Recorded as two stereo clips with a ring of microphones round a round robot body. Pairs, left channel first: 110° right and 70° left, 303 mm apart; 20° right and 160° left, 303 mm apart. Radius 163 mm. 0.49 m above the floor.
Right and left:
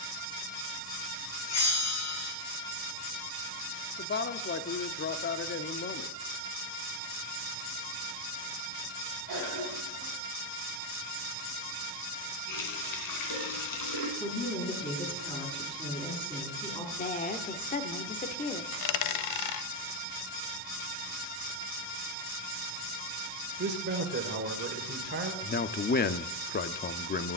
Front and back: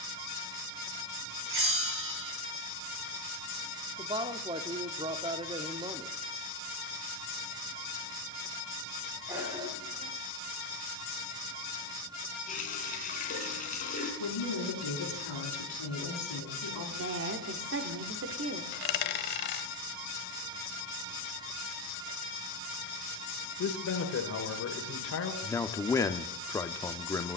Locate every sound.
1.5 s a bell: 150° right, 3.5 m
4.0 s a woman speaking: 140° right, 0.9 m
9.3 s a cough: 90° left, 3 m
12.5 s a running tap: 90° right, 3.5 m
14.2 s a woman speaking: 40° right, 5 m
16.9 s a woman speaking: 170° right, 1.4 m
18.7 s a dropped coin: 80° right, 0.7 m
23.6 s a man speaking: 15° left, 1.7 m
25.4 s a man speaking: 95° right, 0.7 m